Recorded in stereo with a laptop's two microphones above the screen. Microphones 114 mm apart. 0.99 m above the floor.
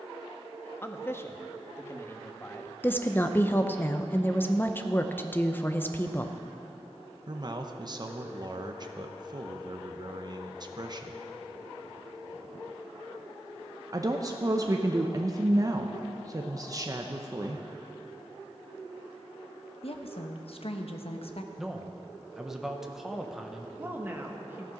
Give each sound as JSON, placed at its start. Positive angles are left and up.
{"t": 0.8, "sound": "a man speaking", "side_deg": 20, "distance_m": 1.2}
{"t": 2.8, "sound": "a woman speaking", "side_deg": 20, "distance_m": 0.6}
{"t": 7.3, "sound": "a man speaking", "side_deg": -35, "distance_m": 0.8}
{"t": 13.9, "sound": "a woman speaking", "side_deg": -30, "distance_m": 0.6}
{"t": 19.8, "sound": "a woman speaking", "side_deg": 60, "distance_m": 0.9}
{"t": 21.6, "sound": "a man speaking", "side_deg": -5, "distance_m": 0.8}
{"t": 23.8, "sound": "a woman speaking", "side_deg": -15, "distance_m": 1.1}